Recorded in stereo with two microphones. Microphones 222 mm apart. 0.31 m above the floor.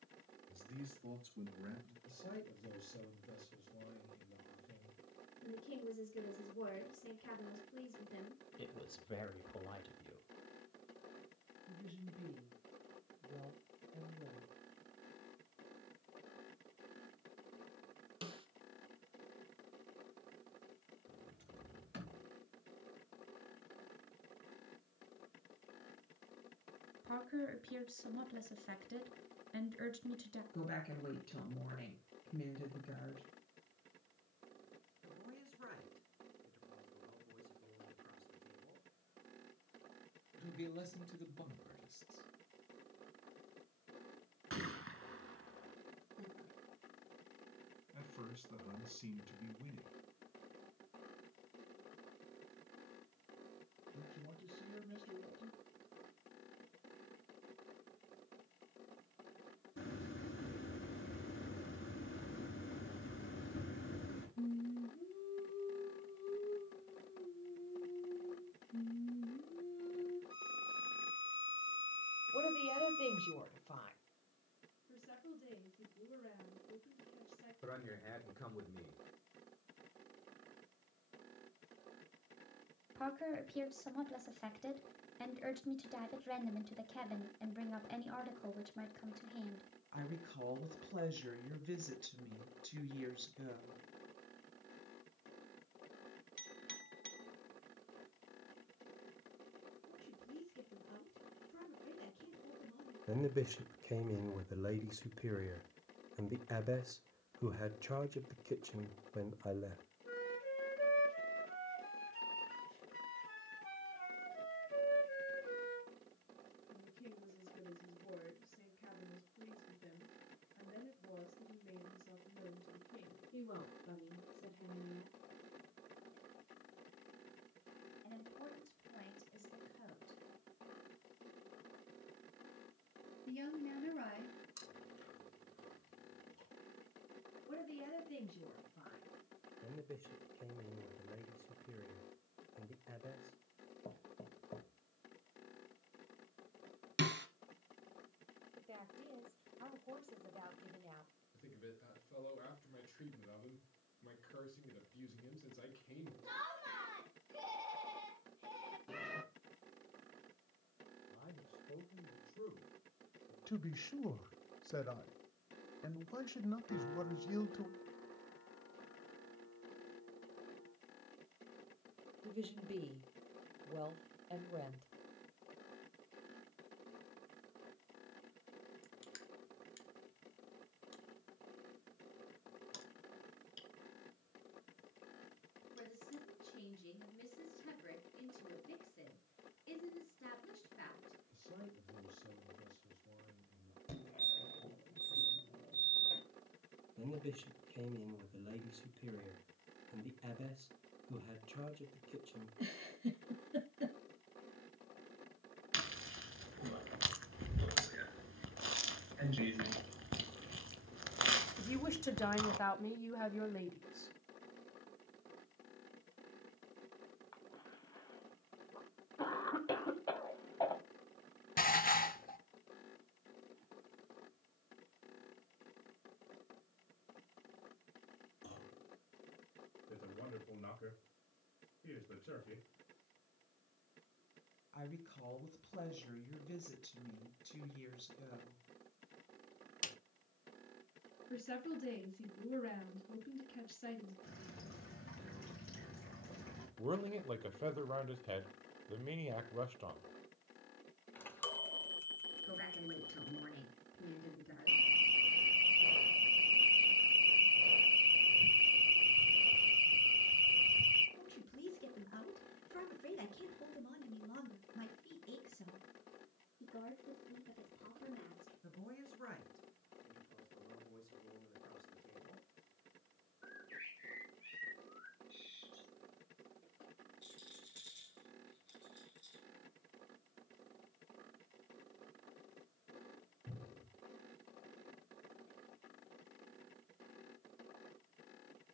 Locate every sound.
0.5 s a man speaking: 65° right (ahead or behind), 5.5 m; by 1.9 s 70° right (ahead or behind), 4.5 m
2.0 s a man speaking: 65° left (ahead or behind), 7 m
5.4 s a woman speaking: 75° left (ahead or behind), 7 m
8.6 s a man speaking: 25° left (ahead or behind), 1.2 m
11.7 s a woman speaking: 35° right (ahead or behind), 3.5 m
18.2 s a snare drum: 25° right (ahead or behind), 0.9 m
21.1 s a sliding door: 55° right (ahead or behind), 3.5 m
27.0 s a woman speaking: 60° right (ahead or behind), 1.9 m
30.5 s a woman speaking: 40° left (ahead or behind), 3.5 m
35.0 s a man speaking: 70° right (ahead or behind), 4.5 m
40.4 s a man speaking: 55° left (ahead or behind), 3 m
44.5 s a gunshot: 75° right (ahead or behind), 0.7 m
46.2 s laughter: 45° right (ahead or behind), 3 m
47.9 s a man speaking: 25° right (ahead or behind), 2.5 m
53.9 s a man speaking: 60° right (ahead or behind), 2.5 m
59.8 s a hiss: 65° left (ahead or behind), 9 m
64.4 s singing: 50° left (ahead or behind), 4.5 m
70.3 s a violin: 20° right (ahead or behind), 0.5 m
72.3 s a woman speaking: 30° left (ahead or behind), 1.6 m
74.9 s a woman speaking: 80° left, 7 m
77.6 s a man speaking: 15° left (ahead or behind), 3 m
83.0 s a woman speaking: centre (ahead or behind), 1.8 m
89.9 s a woman speaking: 55° right (ahead or behind), 2.5 m
96.4 s a clink: 60° left (ahead or behind), 1.6 m
99.9 s a woman speaking: 80° left, 6.5 m
103.1 s a man speaking: 15° right (ahead or behind), 0.9 m
110.0 s a flute: 75° left (ahead or behind), 5.5 m
116.7 s a woman speaking: 60° left (ahead or behind), 6 m
123.3 s a woman speaking: 75° left (ahead or behind), 7.5 m
128.0 s a woman speaking: 55° left (ahead or behind), 2.5 m
133.3 s a woman speaking: 60° left (ahead or behind), 5.5 m
134.6 s chewing: 85° left, 4 m
137.5 s a woman speaking: 75° left (ahead or behind), 4.5 m
139.6 s a man speaking: 10° right (ahead or behind), 0.9 m
143.8 s knocking: 30° left (ahead or behind), 1.2 m
147.0 s a snare drum: 50° right (ahead or behind), 1.1 m
148.6 s a woman speaking: 25° right (ahead or behind), 1.8 m
151.3 s a man speaking: 80° left, 7 m
156.2 s laughter: 25° right (ahead or behind), 3 m
158.9 s a cat meowing: centre (ahead or behind), 2.0 m
161.1 s a man speaking: 80° left, 8 m
163.5 s a man speaking: 15° left (ahead or behind), 1.1 m
166.7 s a piano: 80° left, 4 m
172.2 s a woman speaking: 25° right (ahead or behind), 1.3 m
178.8 s crushing: 65° left (ahead or behind), 1.6 m
185.8 s a woman speaking: 70° left (ahead or behind), 6 m
191.3 s a man speaking: 55° right (ahead or behind), 4 m
193.9 s a fire alarm: 35° left (ahead or behind), 3.5 m
197.0 s a man speaking: 25° right (ahead or behind), 3 m
202.6 s a giggle: 75° right (ahead or behind), 1.8 m
205.7 s chewing: 65° right (ahead or behind), 0.8 m
211.6 s a woman speaking: 15° left (ahead or behind), 1.7 m
217.3 s a cough: 15° left (ahead or behind), 1.7 m
221.6 s dishes clattering: 40° left (ahead or behind), 0.8 m
228.4 s a clunk: 85° left, 9 m
229.9 s a man speaking: 80° left, 8 m
234.7 s a woman speaking: 55° left (ahead or behind), 3 m
239.8 s a snare drum: 35° left (ahead or behind), 0.7 m
241.3 s a woman speaking: 40° left (ahead or behind), 4 m
244.2 s dripping: 70° left (ahead or behind), 4.5 m
246.8 s a man speaking: 25° right (ahead or behind), 1.0 m
251.2 s a chime: 10° left (ahead or behind), 1.0 m
252.4 s a woman speaking: 70° left (ahead or behind), 6 m
254.7 s an alarm: 20° left (ahead or behind), 1.0 m
261.2 s a woman speaking: 55° left (ahead or behind), 4.5 m
266.6 s a woman speaking: 85° left, 7.5 m
268.6 s a man speaking: 75° left (ahead or behind), 4 m
273.4 s a bird: 75° left (ahead or behind), 8 m
277.2 s a rattle: 55° left (ahead or behind), 5 m
283.5 s a cupboard door: 5° right (ahead or behind), 1.4 m